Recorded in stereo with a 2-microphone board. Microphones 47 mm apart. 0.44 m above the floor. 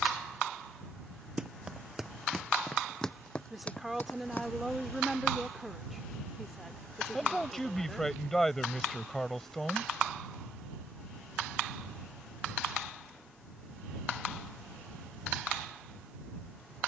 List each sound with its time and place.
1.4 s running footsteps: 15° right (ahead or behind); by 4.5 s 45° left (ahead or behind)
3.5 s a woman speaking: centre (ahead or behind)
7.1 s a man speaking: 5° left (ahead or behind)